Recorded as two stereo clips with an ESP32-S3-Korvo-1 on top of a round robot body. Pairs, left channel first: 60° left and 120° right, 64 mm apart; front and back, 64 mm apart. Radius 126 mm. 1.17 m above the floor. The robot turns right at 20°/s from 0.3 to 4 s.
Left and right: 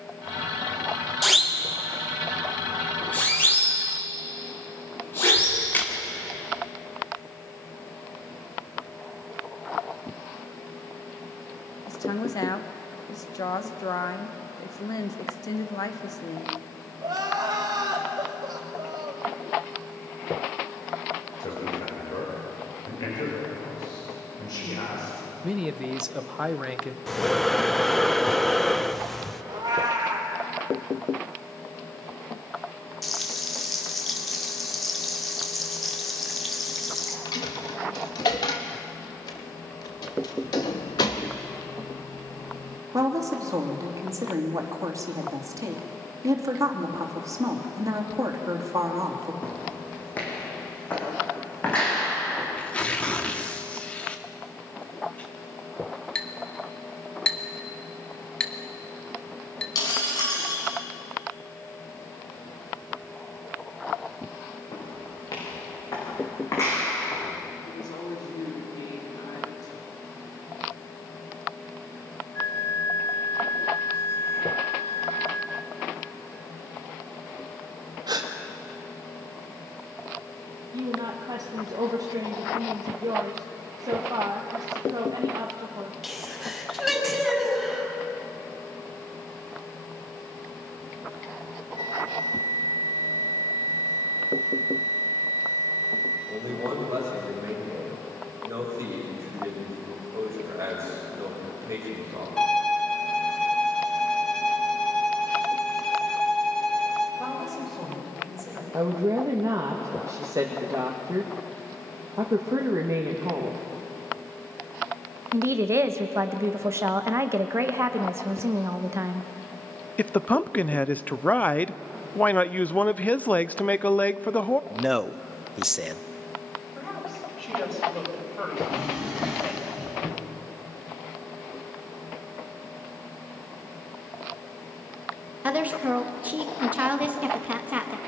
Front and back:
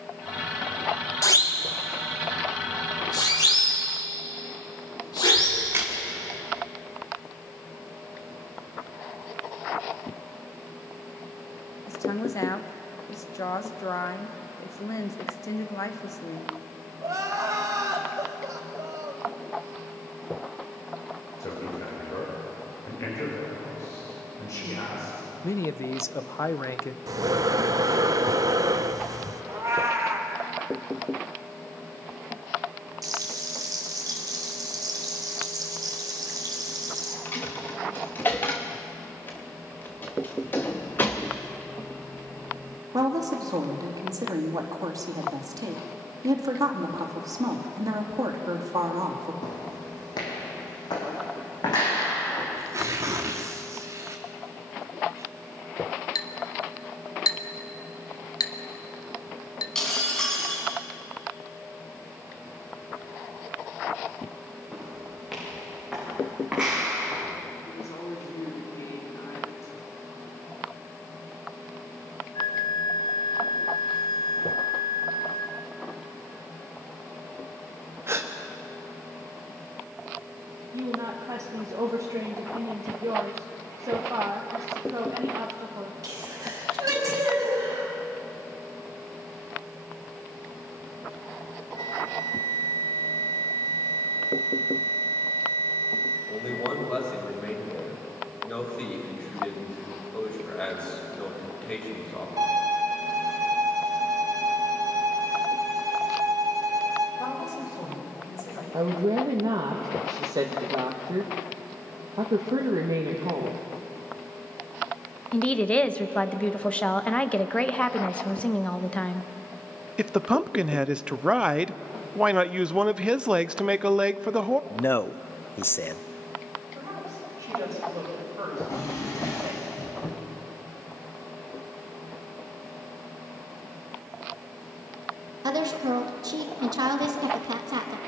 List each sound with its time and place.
1.2 s a siren: 30° right, 2.5 m; by 5.5 s 5° left, 5.5 m
5.6 s a crack: 125° left, 1.9 m
11.9 s a woman speaking: 35° left, 1.4 m
17.0 s crying: 145° right, 3 m
21.4 s a man speaking: 40° left, 5 m
25.4 s a man speaking: 40° right, 0.9 m
27.1 s breathing: 145° left, 0.5 m
29.5 s a cat meowing: 135° right, 2.5 m
33.0 s frying: 150° left, 2.5 m
37.2 s a dropped coin: 65° left, 0.6 m
42.9 s a woman speaking: 155° right, 3 m
49.4 s footsteps: 10° right, 3.5 m
52.5 s tearing paper: 130° left, 1.0 m
56.1 s a clink: 20° right, 1.2 m
59.8 s breaking glass: 80° left, 7 m
64.7 s footsteps: 90° left, 6.5 m; by 67.3 s 110° left, 4.5 m
67.6 s a woman speaking: 40° left, 4.5 m
72.3 s a flute: 5° left, 1.2 m
78.1 s a gasp: 130° right, 1.6 m
80.7 s a woman speaking: 140° right, 1.6 m
86.0 s a sneeze: 150° left, 6.5 m
91.8 s a flute: 50° left, 0.9 m
96.3 s a man speaking: 75° right, 6 m
102.4 s a violin: 140° left, 1.5 m
107.2 s a woman speaking: 30° right, 6.5 m
108.7 s a woman speaking: 165° right, 1.7 m
115.3 s a woman speaking: 70° right, 1.3 m
120.0 s a man speaking: 115° left, 0.6 m
124.7 s a man speaking: 40° right, 0.6 m
126.8 s a woman speaking: 140° left, 7 m
128.5 s a drawer: 40° right, 3.5 m
135.4 s a woman speaking: 175° left, 1.6 m